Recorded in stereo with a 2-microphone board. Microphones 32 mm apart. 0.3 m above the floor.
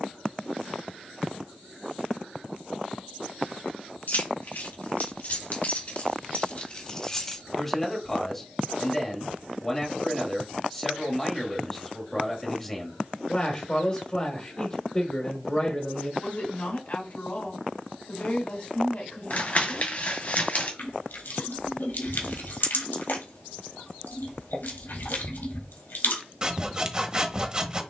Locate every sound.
4.1 s keys jangling: 70° left (ahead or behind), 3 m; by 7.4 s 10° left (ahead or behind), 1.4 m
7.5 s a man speaking: 10° left (ahead or behind), 1.4 m
13.3 s a man speaking: 30° left (ahead or behind), 1.4 m
16.2 s a woman speaking: 55° left (ahead or behind), 2.5 m
19.3 s crumpling: 50° left (ahead or behind), 2 m
20.8 s crushing: 80° left, 2 m
26.4 s sawing: 25° right (ahead or behind), 0.8 m